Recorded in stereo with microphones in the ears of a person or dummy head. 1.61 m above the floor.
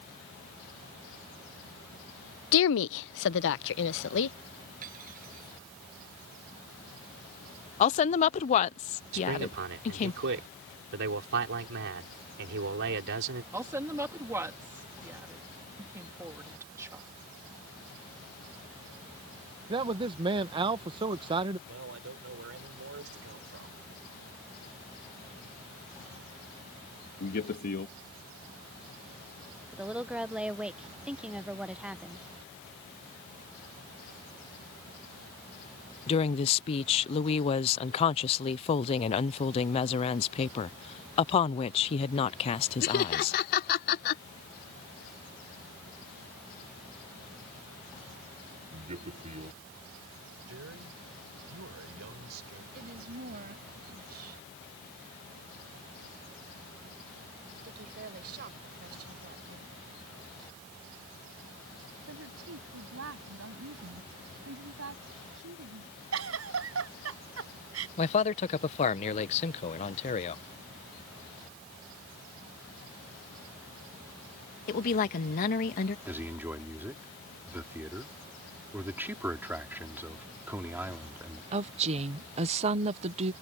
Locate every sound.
2.5 s a woman speaking: 70° left (ahead or behind); by 4.4 s 65° left (ahead or behind)
4.8 s cutlery clinking: 50° right (ahead or behind)
7.8 s a woman speaking: 35° left (ahead or behind)
9.1 s a man speaking: 70° right (ahead or behind)
13.5 s a woman speaking: 15° right (ahead or behind)
19.7 s a man speaking: 30° right (ahead or behind)
21.7 s a man speaking: 75° right (ahead or behind)
27.2 s a man speaking: 45° left (ahead or behind)
29.7 s a woman speaking: 10° right (ahead or behind)
36.1 s a woman speaking: 30° left (ahead or behind)
42.8 s laughter: 55° left (ahead or behind)
48.7 s a man speaking: 40° right (ahead or behind)
50.5 s a man speaking: 80° right
52.7 s a woman speaking: 50° right (ahead or behind)
57.6 s a woman speaking: 55° right (ahead or behind)
62.1 s a woman speaking: 80° right
66.1 s a giggle: 75° right (ahead or behind)
68.0 s a man speaking: 35° left (ahead or behind)
74.7 s a woman speaking: 45° left (ahead or behind)
76.0 s a man speaking: 15° right (ahead or behind)
81.5 s a woman speaking: 35° right (ahead or behind)